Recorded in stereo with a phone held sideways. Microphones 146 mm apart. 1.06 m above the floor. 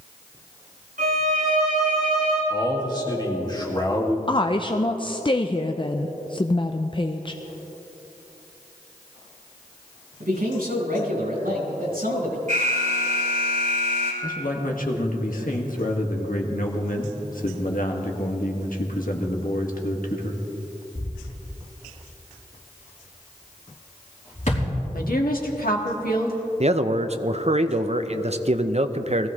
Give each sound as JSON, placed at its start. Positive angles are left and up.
{"t": 1.0, "sound": "a violin", "side_deg": -65, "distance_m": 5.0}
{"t": 2.5, "sound": "a man speaking", "side_deg": 30, "distance_m": 2.0}
{"t": 4.3, "sound": "a woman speaking", "side_deg": 35, "distance_m": 0.5}
{"t": 10.2, "sound": "a man speaking", "side_deg": -85, "distance_m": 4.5}
{"t": 12.5, "sound": "an alarm", "side_deg": -60, "distance_m": 3.5}
{"t": 14.2, "sound": "a man speaking", "side_deg": 70, "distance_m": 1.7}
{"t": 20.9, "sound": "a thud", "side_deg": 50, "distance_m": 5.5}
{"t": 24.9, "sound": "a woman speaking", "side_deg": 80, "distance_m": 1.8}
{"t": 26.6, "sound": "a man speaking", "side_deg": -50, "distance_m": 0.7}